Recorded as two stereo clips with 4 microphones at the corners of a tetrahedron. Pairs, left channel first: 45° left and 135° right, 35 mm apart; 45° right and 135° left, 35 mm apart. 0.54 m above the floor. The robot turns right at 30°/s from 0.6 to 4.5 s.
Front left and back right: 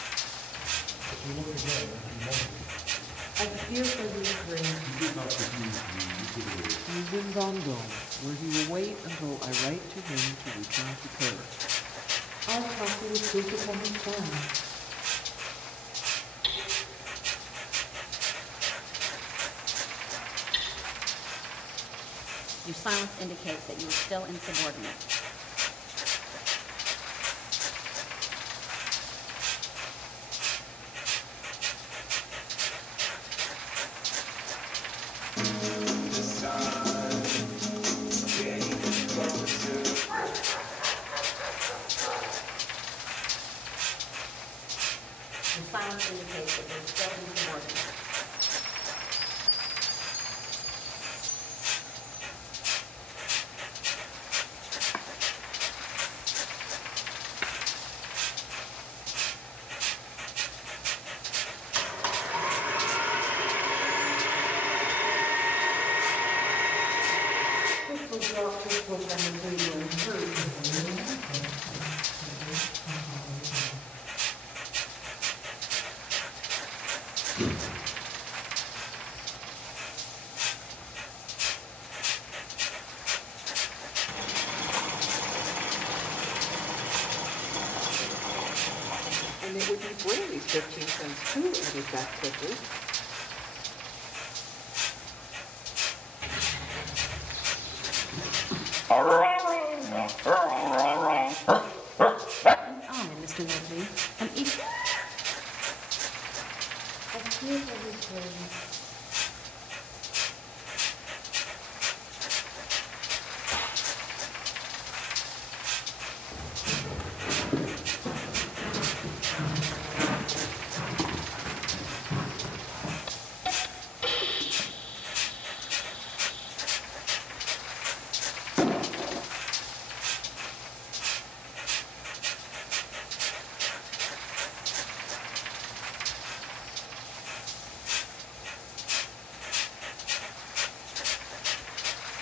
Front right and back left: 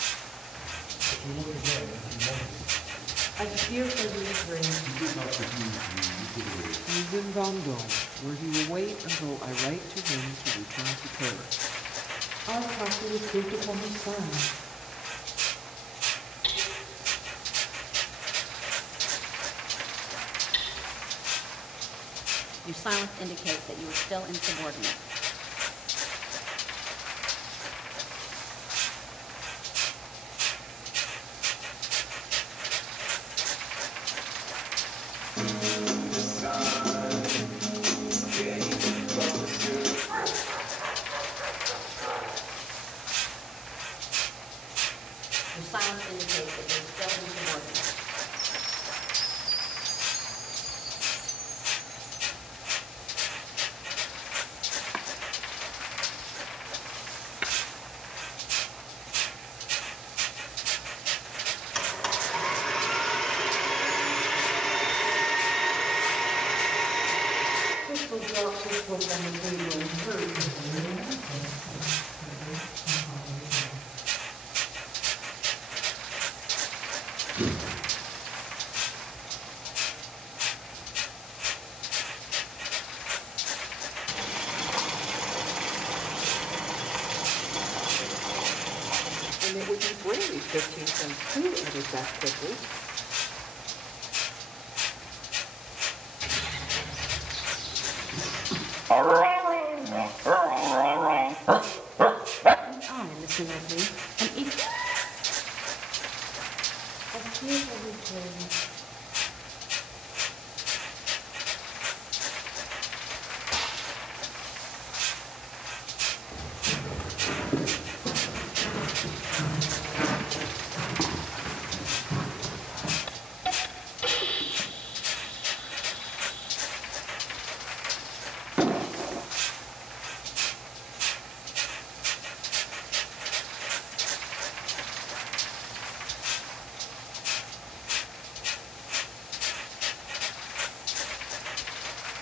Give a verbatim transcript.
If you look again at the emojis. I fear for you three. You did not refuse me, you could have. He's in Dongdong, where he will wait until I write to him to return to Paris. Our castle is built upon the sand. Your silence indicates that you are still insubordinate. Your silence indicates that you're still insubordinate. Crystal dropped his book on the table and hurried. And it would be Brady's fifteen cents too, added Beth quickly. And I, Mister Knightley, am equal. I fear for his brain.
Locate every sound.
1.1 s a man speaking: 175° right, 2.5 m; by 2.7 s 130° right, 2.5 m
3.4 s a woman speaking: 150° right, 4 m; by 4.8 s 115° right, 4 m
4.8 s a man speaking: 20° right, 4 m
6.9 s a woman speaking: 120° right, 0.8 m
12.5 s a woman speaking: 120° right, 2.5 m
16.4 s hammering: 40° right, 6 m
22.6 s a woman speaking: 20° right, 0.8 m
35.4 s a guitar: 140° left, 1.1 m
40.1 s laughter: 160° left, 5.5 m
45.5 s a woman speaking: 145° right, 4.5 m
48.4 s a chime: 130° right, 5.5 m
54.9 s chopping: 60° left, 0.5 m
57.4 s tapping: 175° right, 2 m
61.8 s a blender: 115° right, 3 m
67.8 s a woman speaking: 115° right, 8 m
70.3 s a woman speaking: 30° right, 7 m
77.3 s a camera shutter: 160° left, 2.5 m
84.1 s boiling: 150° right, 3 m
89.4 s a woman speaking: 105° left, 1.2 m
96.2 s footsteps: 115° right, 2.5 m; by 98.6 s 120° right, 5 m
98.9 s a dog barking: 100° left, 0.7 m
102.7 s a woman speaking: 155° left, 1.2 m
104.6 s a baby crying: 15° right, 5.5 m
107.1 s a woman speaking: 155° right, 2.5 m
113.5 s a gunshot: 50° left, 0.7 m
116.3 s footsteps: 30° right, 6 m; by 123.0 s 140° right, 5 m
123.1 s a hiss: 15° right, 2.5 m
128.6 s an explosion: 145° left, 0.6 m